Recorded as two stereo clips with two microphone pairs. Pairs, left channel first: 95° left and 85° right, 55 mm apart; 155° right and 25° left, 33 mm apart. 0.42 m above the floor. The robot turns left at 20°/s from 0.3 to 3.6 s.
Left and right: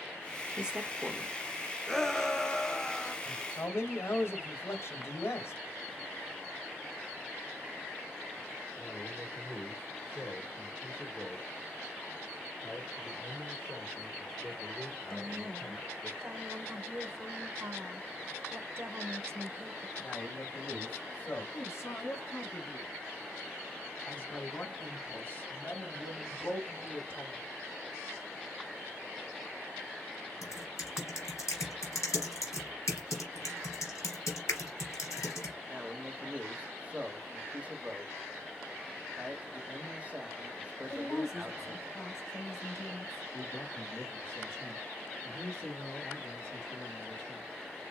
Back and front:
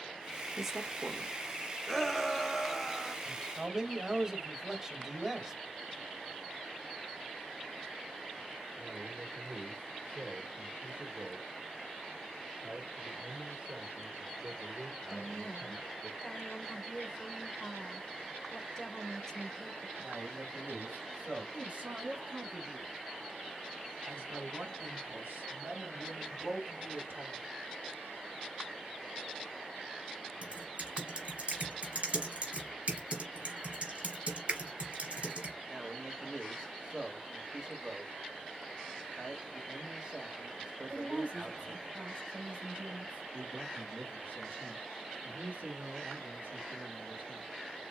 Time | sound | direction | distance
0.6 | a woman speaking | 50° right | 1.1 m
1.9 | a shout | 155° left | 0.8 m
3.2 | a man speaking | 105° left | 1.7 m
8.7 | a man speaking | 45° left | 1.8 m
15.1 | a woman speaking | 95° right | 1.5 m
20.0 | a man speaking | 40° left | 3 m
21.5 | a man speaking | 55° left | 3 m
24.1 | a man speaking | 35° left | 3 m
30.4 | typing on a keyboard | 70° left | 4 m
35.6 | a man speaking | 30° right | 1.5 m
40.9 | a woman speaking | 65° left | 3 m
43.3 | a man speaking | 45° left | 2.5 m